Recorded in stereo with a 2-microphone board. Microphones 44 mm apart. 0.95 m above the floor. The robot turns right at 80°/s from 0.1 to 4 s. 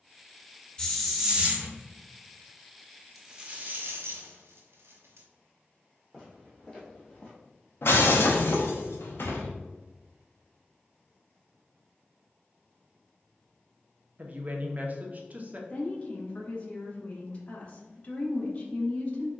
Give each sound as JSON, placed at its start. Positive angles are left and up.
{"t": 0.8, "sound": "a hiss", "azimuth_deg": 155, "distance_m": 0.7}
{"t": 3.1, "sound": "a rattle", "side_deg": -5, "distance_m": 0.7}
{"t": 6.1, "sound": "footsteps", "side_deg": 15, "distance_m": 1.9}
{"t": 7.8, "sound": "breaking glass", "side_deg": 60, "distance_m": 0.7}
{"t": 14.2, "sound": "a woman speaking", "side_deg": -40, "distance_m": 0.7}
{"t": 15.7, "sound": "a woman speaking", "side_deg": 30, "distance_m": 1.0}